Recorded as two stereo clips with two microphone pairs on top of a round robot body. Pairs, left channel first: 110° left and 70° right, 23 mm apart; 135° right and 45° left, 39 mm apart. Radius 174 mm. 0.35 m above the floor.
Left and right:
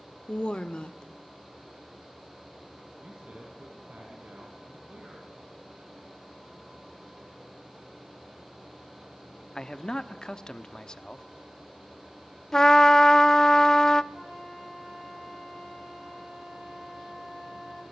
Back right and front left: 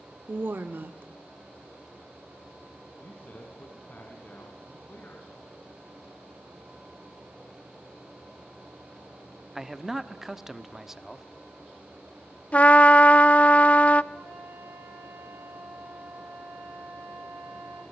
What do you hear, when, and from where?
0.3 s a woman speaking: 75° left, 1.3 m
3.0 s a man speaking: 95° right, 4.5 m
9.6 s a man speaking: 150° left, 1.5 m
12.5 s a trumpet: straight behind, 0.7 m
14.1 s a flute: 15° left, 8.5 m